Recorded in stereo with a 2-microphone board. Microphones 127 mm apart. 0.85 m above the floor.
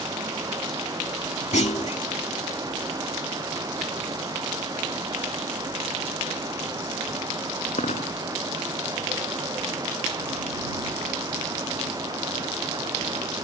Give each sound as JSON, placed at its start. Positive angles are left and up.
{"t": 1.5, "sound": "a clunk", "side_deg": 65}
{"t": 7.8, "sound": "a dropped coin", "side_deg": 70}